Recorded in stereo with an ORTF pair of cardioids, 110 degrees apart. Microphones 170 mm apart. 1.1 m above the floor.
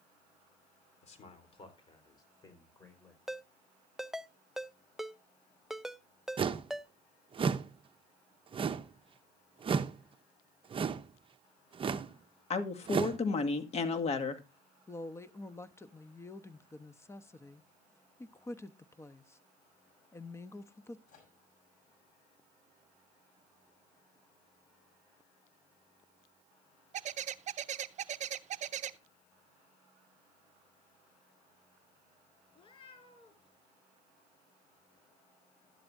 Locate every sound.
1.0 s a man speaking: 45° left, 3.5 m; by 3.2 s 10° left, 5 m
3.3 s a ringtone: straight ahead, 0.5 m
6.4 s a whoosh: 35° right, 0.8 m
12.5 s a woman speaking: 45° left, 2 m
14.9 s a woman speaking: 15° left, 1.1 m
21.1 s a microwave: 60° left, 5 m
26.9 s a bird: 50° right, 0.7 m
32.5 s a cat meowing: 35° left, 3 m